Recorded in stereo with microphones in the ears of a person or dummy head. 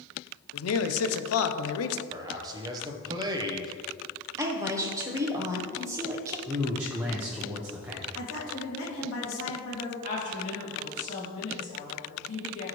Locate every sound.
0.5 s a man speaking: 85° left, 0.8 m
2.1 s a man speaking: 20° right (ahead or behind), 1.1 m
4.4 s a woman speaking: 15° right (ahead or behind), 1.2 m
6.5 s a man speaking: 10° right (ahead or behind), 1.0 m
8.2 s a woman speaking: 75° left (ahead or behind), 2 m
10.0 s a woman speaking: 35° left (ahead or behind), 3 m